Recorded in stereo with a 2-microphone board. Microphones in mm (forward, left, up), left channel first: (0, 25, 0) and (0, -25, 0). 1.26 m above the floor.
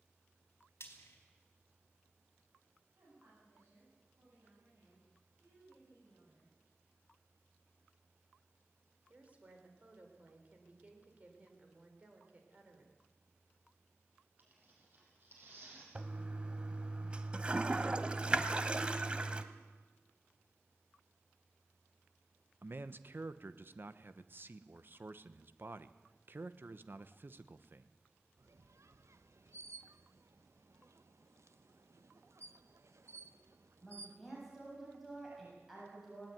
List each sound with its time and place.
0.8 s frying: 60° left (ahead or behind), 4.5 m
2.9 s a woman speaking: 80° right, 9.5 m
9.1 s a woman speaking: 30° right (ahead or behind), 4 m
14.4 s tearing paper: 40° right (ahead or behind), 7 m
15.9 s a toilet flushing: 20° right (ahead or behind), 1.2 m
22.6 s a man speaking: 45° right (ahead or behind), 1.0 m
28.4 s a squeak: 75° right (ahead or behind), 0.8 m
33.8 s a woman speaking: centre (ahead or behind), 8.5 m